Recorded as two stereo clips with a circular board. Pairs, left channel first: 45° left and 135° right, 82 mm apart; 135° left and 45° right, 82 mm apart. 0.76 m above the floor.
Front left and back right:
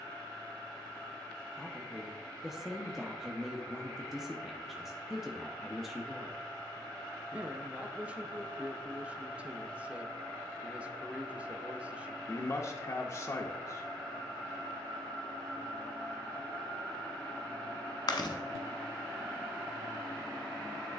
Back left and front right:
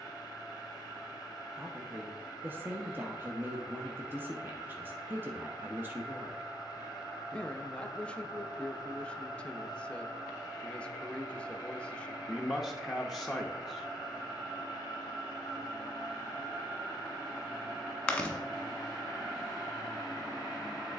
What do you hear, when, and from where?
1.6 s a woman speaking: 50° right, 0.7 m
7.3 s a man speaking: 175° right, 0.5 m
12.3 s a man speaking: 45° left, 0.6 m
18.1 s chewing: 60° left, 1.2 m